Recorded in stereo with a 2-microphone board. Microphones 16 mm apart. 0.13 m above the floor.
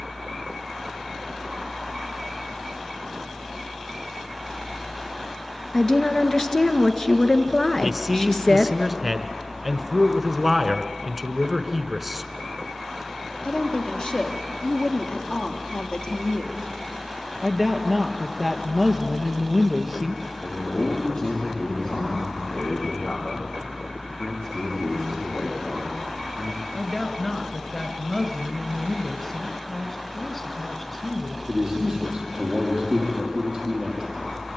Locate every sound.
5.7 s a woman speaking: 35° left (ahead or behind), 1.6 m
7.8 s a man speaking: 10° right (ahead or behind), 1.2 m
13.4 s a woman speaking: 65° left (ahead or behind), 3.5 m
17.4 s a woman speaking: centre (ahead or behind), 2.5 m
20.4 s a man speaking: 80° left, 9 m
26.7 s a woman speaking: 20° left (ahead or behind), 2 m
31.5 s a man speaking: 30° right (ahead or behind), 5 m